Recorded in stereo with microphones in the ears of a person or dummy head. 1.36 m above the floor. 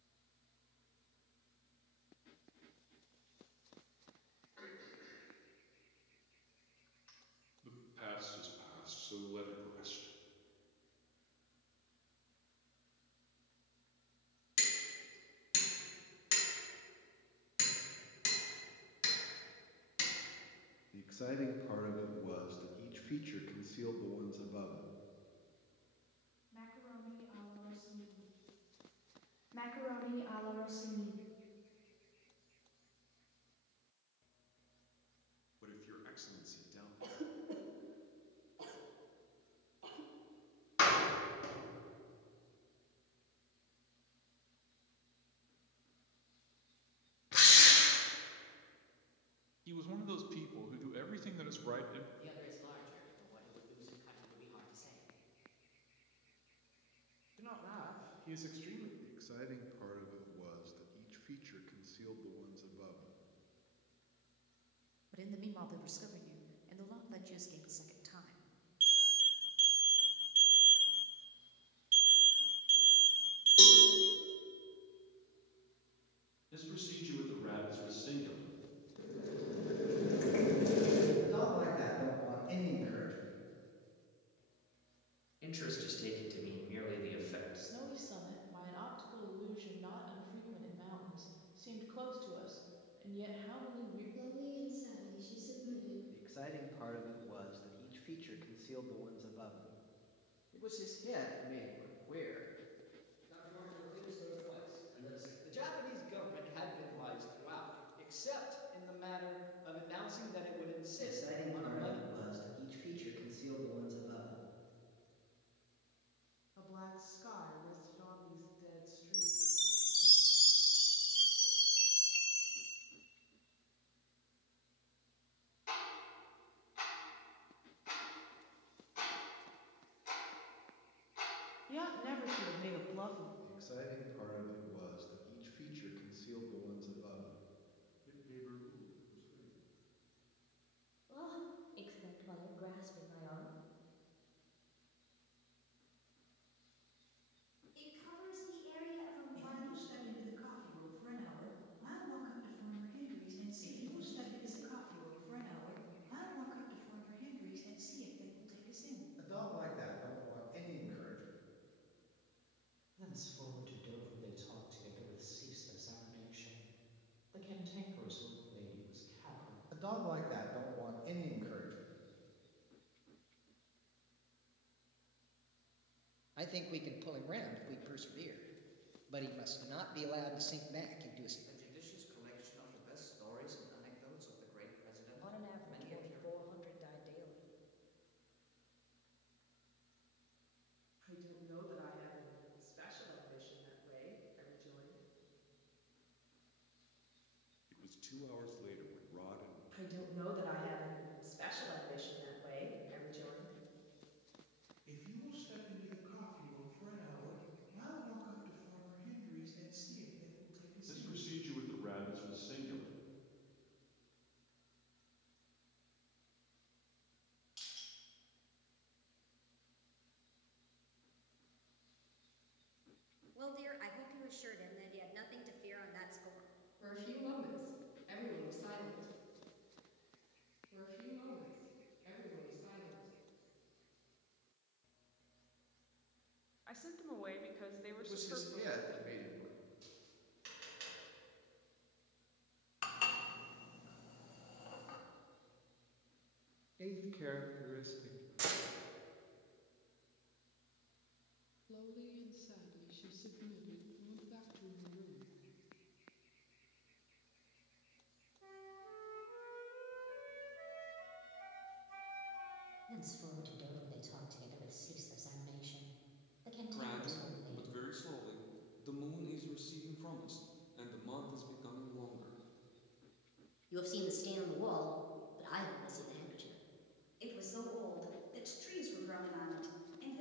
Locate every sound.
4.6 s throat clearing: 5° left (ahead or behind), 1.4 m
7.6 s a man speaking: 30° right (ahead or behind), 0.7 m
14.6 s hammering: 75° left (ahead or behind), 2 m
20.9 s a man speaking: 40° left (ahead or behind), 0.6 m
26.5 s a woman speaking: 25° left (ahead or behind), 1.4 m
29.5 s a woman speaking: 15° left (ahead or behind), 0.9 m
35.6 s a man speaking: 70° left (ahead or behind), 0.7 m
37.0 s a cough: 70° right (ahead or behind), 0.9 m
40.8 s a door slam: 65° left (ahead or behind), 1.5 m
47.3 s a drill: 70° left (ahead or behind), 0.7 m
49.7 s a man speaking: 45° right (ahead or behind), 0.5 m
52.2 s a man speaking: 35° left (ahead or behind), 1.0 m
57.4 s a woman speaking: 45° right (ahead or behind), 0.7 m
59.0 s a man speaking: 70° right (ahead or behind), 0.5 m
65.1 s a woman speaking: 55° right (ahead or behind), 0.6 m
68.8 s an alarm: 80° right, 0.9 m
73.6 s a cowbell: 40° left (ahead or behind), 1.3 m
76.5 s a man speaking: 35° left (ahead or behind), 2.5 m
79.0 s boiling: 70° left (ahead or behind), 1.0 m
81.2 s a man speaking: 5° right (ahead or behind), 2.5 m
85.4 s a man speaking: 55° left (ahead or behind), 1.5 m
87.5 s a woman speaking: 25° right (ahead or behind), 0.8 m
94.2 s a woman speaking: 45° right (ahead or behind), 1.1 m
96.1 s a man speaking: 10° left (ahead or behind), 0.7 m
100.5 s a man speaking: 60° left (ahead or behind), 0.5 m
103.3 s a man speaking: 35° left (ahead or behind), 2 m
105.4 s a man speaking: 55° left (ahead or behind), 1.4 m
111.0 s a man speaking: 60° right (ahead or behind), 2.5 m
116.6 s a woman speaking: 55° left (ahead or behind), 0.6 m
119.1 s a chime: 40° left (ahead or behind), 1.1 m
125.7 s ticking: 45° left (ahead or behind), 1.0 m
131.7 s a woman speaking: 5° left (ahead or behind), 0.8 m
133.4 s a man speaking: 25° left (ahead or behind), 1.1 m
138.1 s a man speaking: 30° left (ahead or behind), 1.3 m
141.1 s a woman speaking: 20° left (ahead or behind), 1.3 m
147.8 s a woman speaking: 75° left (ahead or behind), 1.5 m
149.3 s a man speaking: 90° right, 1.3 m
153.6 s a man speaking: 25° right (ahead or behind), 2.0 m
159.2 s a man speaking: 45° left (ahead or behind), 1.3 m
163.0 s a woman speaking: 30° right (ahead or behind), 1.4 m
169.7 s a man speaking: 25° right (ahead or behind), 0.8 m
176.4 s a man speaking: 30° right (ahead or behind), 0.5 m
181.5 s a man speaking: 65° right (ahead or behind), 1.4 m
185.2 s a woman speaking: 45° left (ahead or behind), 0.7 m
191.0 s a woman speaking: 70° right (ahead or behind), 1.0 m
197.7 s a man speaking: 55° left (ahead or behind), 0.6 m
199.7 s a woman speaking: 30° right (ahead or behind), 1.7 m
204.8 s a man speaking: 45° right (ahead or behind), 1.5 m
210.9 s a man speaking: 10° left (ahead or behind), 1.2 m
217.6 s crushing: centre (ahead or behind), 2.5 m
223.3 s a woman speaking: 55° right (ahead or behind), 0.6 m
226.8 s a woman speaking: 55° left (ahead or behind), 2.5 m
230.7 s a woman speaking: 35° right (ahead or behind), 1.7 m
236.7 s a woman speaking: centre (ahead or behind), 0.5 m
238.0 s a man speaking: 60° right (ahead or behind), 0.8 m
239.8 s tapping: 60° right (ahead or behind), 2.5 m
242.8 s dishes clattering: 40° left (ahead or behind), 0.6 m
246.8 s a man speaking: 10° right (ahead or behind), 0.5 m
248.4 s a gunshot: 65° right (ahead or behind), 0.7 m
251.7 s a woman speaking: 50° left (ahead or behind), 0.7 m
258.4 s a flute: 60° right (ahead or behind), 1.6 m
262.9 s a woman speaking: 25° right (ahead or behind), 1.1 m
266.7 s a man speaking: 25° left (ahead or behind), 0.7 m
273.7 s a woman speaking: 70° left (ahead or behind), 0.9 m
277.2 s a woman speaking: 55° left (ahead or behind), 2 m